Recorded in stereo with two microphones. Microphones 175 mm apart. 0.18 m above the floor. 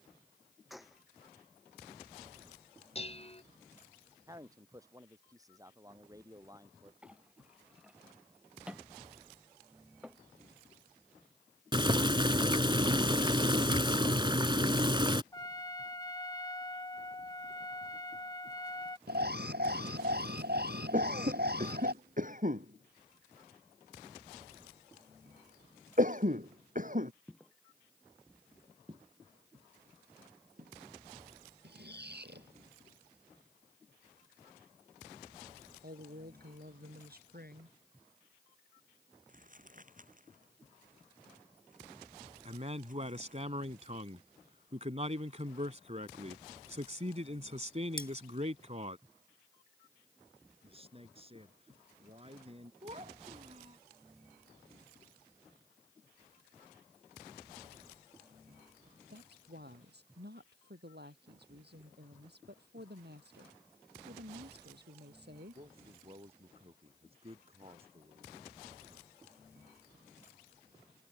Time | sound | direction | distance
0.7 | a gunshot | centre (ahead or behind) | ?
3.0 | dishes clattering | 35° left (ahead or behind) | ?
4.3 | a man speaking | 20° right (ahead or behind) | ?
7.0 | a clink | 5° right (ahead or behind) | ?
11.7 | boiling | 25° right (ahead or behind) | ?
15.3 | a trumpet | 25° left (ahead or behind) | ?
19.1 | an alarm | 65° right (ahead or behind) | ?
20.9 | a cough | 50° right (ahead or behind) | ?
27.3 | footsteps | 5° left (ahead or behind) | ?
31.6 | a squeak | 70° right (ahead or behind) | ?
35.8 | a woman speaking | 60° right (ahead or behind) | ?
39.3 | crumpling | 50° right (ahead or behind) | ?
42.5 | a man speaking | 40° right (ahead or behind) | ?
48.0 | cutlery clinking | 55° left (ahead or behind) | ?
50.6 | a man speaking | 35° right (ahead or behind) | ?
52.8 | a child speaking | 35° right (ahead or behind) | ?
59.1 | a woman speaking | 70° right (ahead or behind) | ?
65.5 | a man speaking | 35° right (ahead or behind) | ?